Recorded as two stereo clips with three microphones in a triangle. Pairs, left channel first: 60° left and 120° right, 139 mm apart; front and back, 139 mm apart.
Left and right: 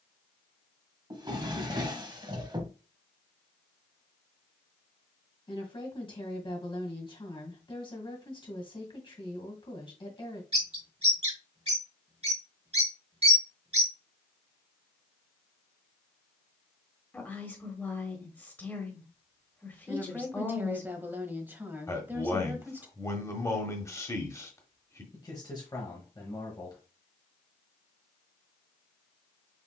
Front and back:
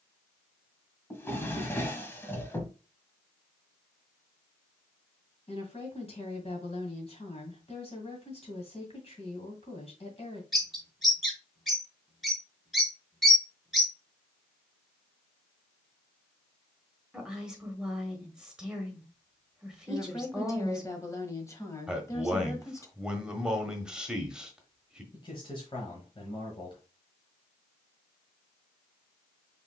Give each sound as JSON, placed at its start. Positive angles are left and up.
{"t": 1.1, "sound": "a drawer", "azimuth_deg": -70, "distance_m": 1.1}
{"t": 5.5, "sound": "a woman speaking", "azimuth_deg": 20, "distance_m": 1.9}
{"t": 10.5, "sound": "a bird", "azimuth_deg": -90, "distance_m": 2.5}
{"t": 17.1, "sound": "a woman speaking", "azimuth_deg": 105, "distance_m": 1.4}
{"t": 19.9, "sound": "a woman speaking", "azimuth_deg": -50, "distance_m": 1.2}
{"t": 21.9, "sound": "a man speaking", "azimuth_deg": 100, "distance_m": 1.2}
{"t": 25.1, "sound": "a man speaking", "azimuth_deg": 20, "distance_m": 1.3}